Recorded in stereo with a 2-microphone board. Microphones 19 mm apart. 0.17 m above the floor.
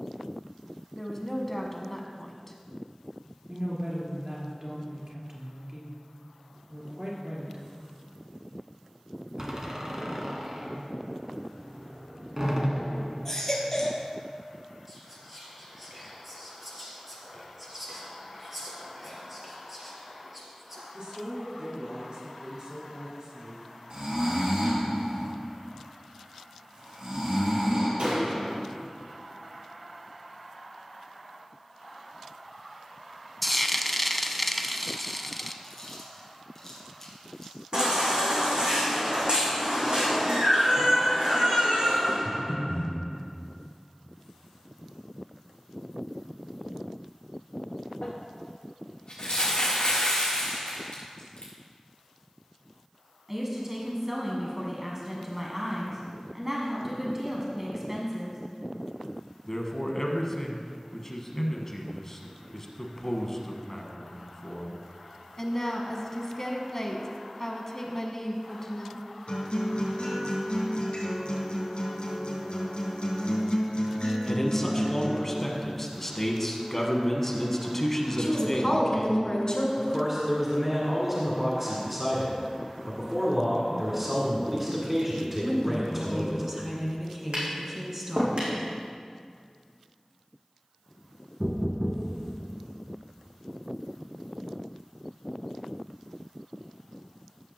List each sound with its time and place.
1.0 s a woman speaking: 10° left (ahead or behind), 1.2 m
3.5 s a woman speaking: 50° right (ahead or behind), 2.5 m
9.4 s a door slam: 30° right (ahead or behind), 1.4 m
13.2 s a baby crying: 25° left (ahead or behind), 1.9 m
14.9 s whispering: 15° right (ahead or behind), 3.5 m
20.9 s a woman speaking: 50° right (ahead or behind), 2.5 m
23.9 s snoring: 65° right (ahead or behind), 4 m
28.0 s a door slam: 65° right (ahead or behind), 3 m
33.4 s frying: 5° left (ahead or behind), 0.6 m
35.6 s chewing: 15° left (ahead or behind), 2.5 m
37.7 s a baby crying: 55° right (ahead or behind), 3.5 m
42.2 s breathing: 65° left (ahead or behind), 2 m
48.0 s crumpling: 50° left (ahead or behind), 4 m
53.3 s a woman speaking: 20° right (ahead or behind), 1.3 m
59.5 s a man speaking: 20° left (ahead or behind), 1.1 m
65.4 s a woman speaking: 25° left (ahead or behind), 1.1 m
69.3 s a guitar: 75° left (ahead or behind), 3.5 m
74.3 s a man speaking: 15° left (ahead or behind), 1.3 m
78.2 s a woman speaking: 40° left (ahead or behind), 1.9 m
79.8 s a man speaking: 15° right (ahead or behind), 1.9 m
85.4 s a woman speaking: 15° right (ahead or behind), 2 m
87.3 s tapping: 75° right (ahead or behind), 3 m
91.4 s knocking: 35° right (ahead or behind), 1.1 m